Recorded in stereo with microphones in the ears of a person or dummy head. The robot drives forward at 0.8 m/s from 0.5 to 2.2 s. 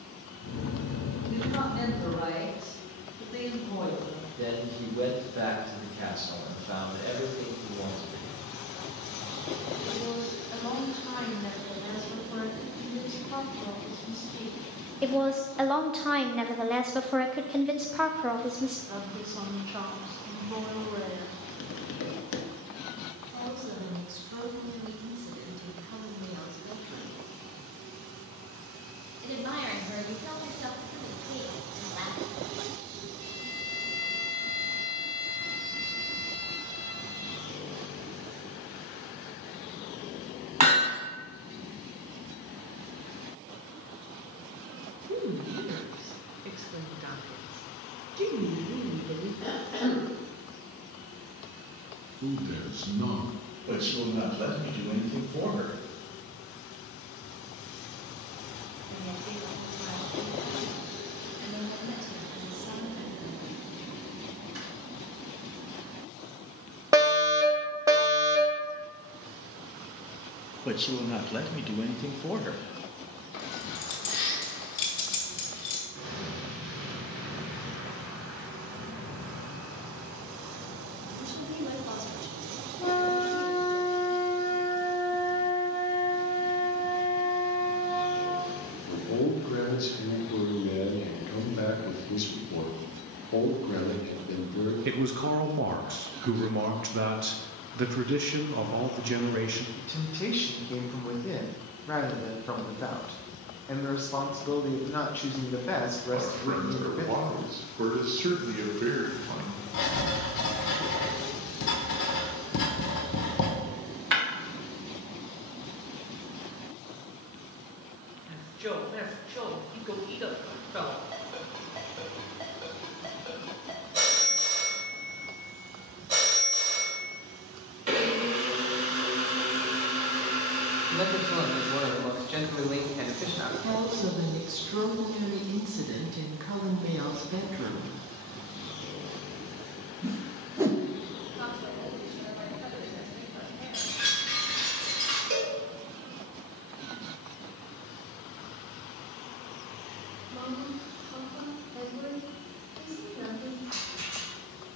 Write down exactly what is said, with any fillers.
He did not enter, right? But they avoid. Then he went back to the castle and found everything he wanted. It was a long time, nevertheless, before I could convince Parker of his mistake. It was a long time, nevertheless, before I could convince Parker of his mis- of his own charms, royal rare. All suddenly, strokingly incident in Helen Mayo's bedroom. In admiring her, you felt yourself becoming pale and laughing. Two years, exclaimed the Duncans. Do you really believe that? Who does not? But she will not let me do anything for her. And yet Gabriel smiled came back, and they had met him in the sun and moon. But she will not let me do anything for her. This will be my closet chamber. Here. When old Granite's hand-blurring man had come back with his report, old Granite had been very... It was Karl Marx who remarked that the tradition of all the generation... Temptation came from within, rather than from without, and the responsibility of not choosing the best rested with the individual. Our friends are wise, for it is certainly a very fine one. Master Joe, Master Joe, you go eat up, good fellow. Leprechaun is one of the most gently link-headed fish now. Tells of an extraordinary incident in Cullen Mayall's bedroom. Cogswell always showed up by feathers as if but hair. Mama, Papa, Edward, is there nothing?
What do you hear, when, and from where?
1.3 s a man speaking: 30° left (ahead or behind), 1.9 m; by 4.3 s 20° left (ahead or behind), 2.5 m
4.4 s a man speaking: 55° right (ahead or behind), 1.7 m
9.8 s a woman speaking: 15° left (ahead or behind), 1.3 m
15.0 s a woman speaking: centre (ahead or behind), 0.6 m
18.9 s a woman speaking: 10° right (ahead or behind), 0.8 m
21.5 s tapping: 65° left (ahead or behind), 0.8 m
23.3 s a woman speaking: 70° right (ahead or behind), 1.2 m
29.2 s a woman speaking: 70° right (ahead or behind), 2.5 m
33.2 s a violin: 75° right (ahead or behind), 3.5 m
40.6 s hammering: 40° right (ahead or behind), 2.5 m
45.1 s a woman speaking: 45° right (ahead or behind), 0.9 m
49.4 s a cough: 10° left (ahead or behind), 1.1 m
52.2 s a man speaking: 50° right (ahead or behind), 1.0 m
53.7 s a man speaking: 60° right (ahead or behind), 2.5 m
58.9 s a woman speaking: 80° right, 2 m
64.5 s snoring: 75° right (ahead or behind), 3.5 m
66.9 s a fire alarm: 15° right (ahead or behind), 0.7 m
70.7 s a man speaking: centre (ahead or behind), 0.5 m
73.3 s keys jangling: 65° left (ahead or behind), 1.3 m
75.9 s an explosion: 70° right (ahead or behind), 3.5 m
81.1 s a woman speaking: 75° right (ahead or behind), 1.1 m
82.8 s a flute: 15° left (ahead or behind), 1.0 m
88.9 s a man speaking: 80° left, 1.3 m
94.8 s a man speaking: 50° right (ahead or behind), 0.7 m
99.8 s a man speaking: 15° left (ahead or behind), 0.9 m
106.1 s a man speaking: 50° right (ahead or behind), 1.0 m
109.7 s writing: 70° left (ahead or behind), 1.3 m
114.1 s breaking glass: 60° right (ahead or behind), 1.6 m
118.3 s a man speaking: 25° right (ahead or behind), 1.4 m
121.1 s a ringtone: 15° right (ahead or behind), 1.1 m
123.9 s a phone ringing: 35° right (ahead or behind), 1.9 m
127.9 s a blender: 40° right (ahead or behind), 1.6 m
130.9 s a man speaking: 5° right (ahead or behind), 1.1 m
133.6 s a woman speaking: 55° right (ahead or behind), 0.8 m
140.0 s a whoosh: 15° right (ahead or behind), 0.7 m
141.3 s a woman speaking: 80° right, 3.5 m
143.7 s a chime: 10° left (ahead or behind), 2.5 m
145.3 s a cowbell: 65° right (ahead or behind), 3 m
150.3 s a woman speaking: 10° right (ahead or behind), 2.5 m
153.6 s a rattle: 65° right (ahead or behind), 2 m